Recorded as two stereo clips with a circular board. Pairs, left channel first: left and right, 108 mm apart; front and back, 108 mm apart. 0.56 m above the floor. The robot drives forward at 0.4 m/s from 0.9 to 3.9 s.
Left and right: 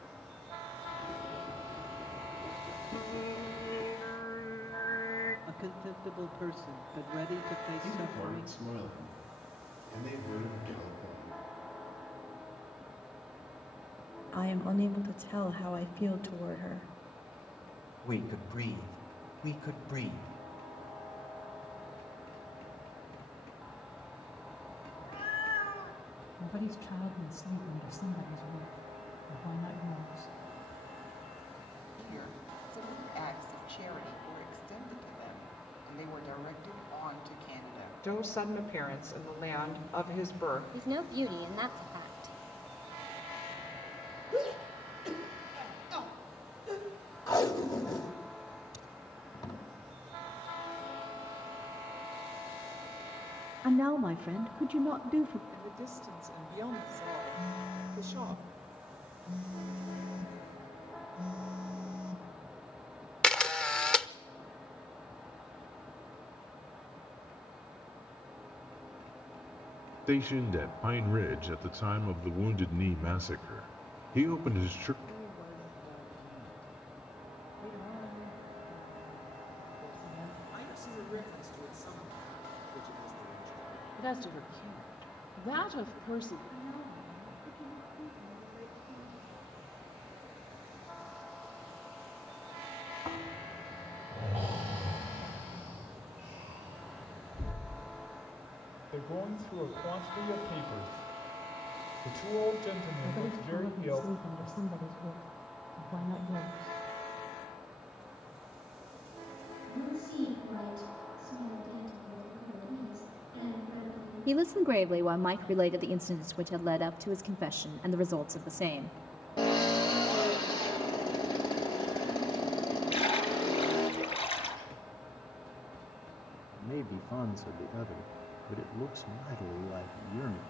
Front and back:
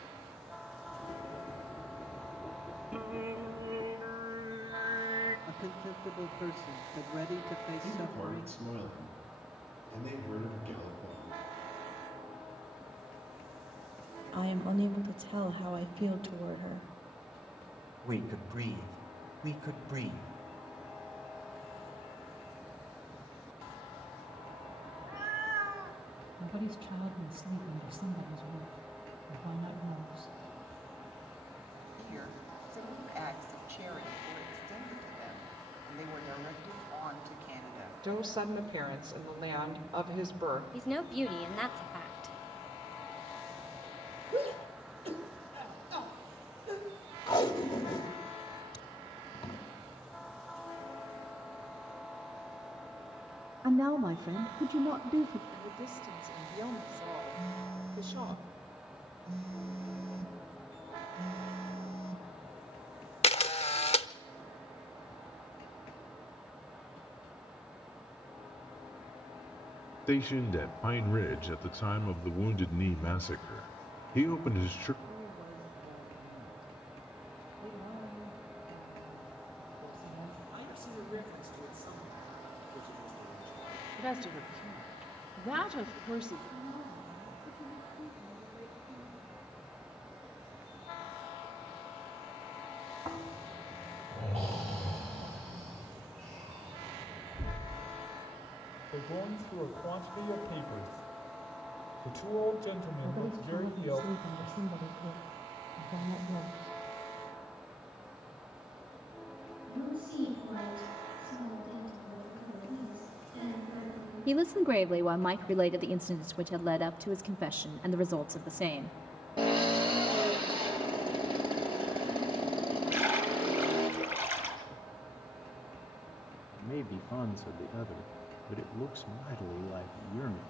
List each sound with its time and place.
2.9 s singing: 105° left, 0.6 m; by 5.4 s 140° left, 0.8 m
5.5 s a man speaking: 140° right, 0.9 m
7.8 s a man speaking: 170° right, 8.5 m
14.3 s a woman speaking: 155° left, 1.9 m
18.0 s a man speaking: 130° left, 2 m
24.9 s a cat meowing: 115° left, 2.5 m
26.4 s a woman speaking: 150° left, 4 m
32.0 s a woman speaking: 115° left, 3 m
38.0 s a woman speaking: 150° left, 2.5 m
40.7 s a woman speaking: 90° right, 1.1 m
44.3 s a shout: 175° right, 3 m
47.3 s tape being pulled: 45° left, 1.7 m
53.6 s a woman speaking: 160° right, 0.9 m
55.5 s a woman speaking: 145° right, 1.6 m
57.4 s a phone buzzing: 160° left, 2.5 m
63.2 s a camera shutter: 10° left, 0.6 m
70.1 s a man speaking: 45° right, 0.7 m
75.0 s a woman speaking: 165° left, 2.5 m
80.5 s a man speaking: 145° left, 8.5 m
84.0 s a woman speaking: 105° left, 1.2 m
86.5 s a woman speaking: 170° left, 8.5 m
93.0 s snoring: 160° right, 9.5 m
98.9 s a man speaking: 50° left, 2.0 m
103.0 s a woman speaking: 170° left, 1.9 m
109.7 s a woman speaking: 140° right, 8.5 m
114.3 s a woman speaking: 125° right, 0.6 m
119.4 s a drill: 135° left, 5 m
122.9 s a splash: 115° left, 3.5 m
126.5 s a man speaking: 55° left, 0.8 m